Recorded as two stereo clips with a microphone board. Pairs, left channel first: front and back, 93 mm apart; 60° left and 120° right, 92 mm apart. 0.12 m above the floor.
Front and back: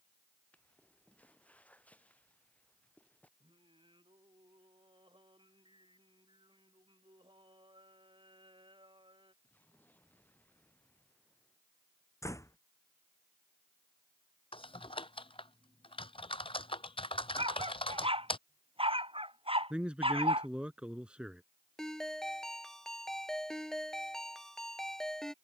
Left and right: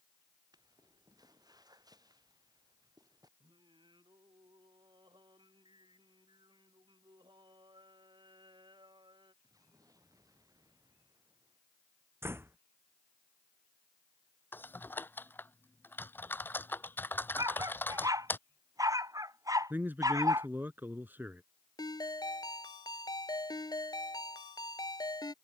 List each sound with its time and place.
0.5 s footsteps: 75° right
3.4 s singing: 155° right
9.4 s an explosion: 70° right
12.2 s a door slam: 55° right
14.5 s typing on a keyboard: 10° right
17.4 s a dog barking: 170° right
19.7 s a man speaking: 120° right
21.8 s a ringtone: 85° left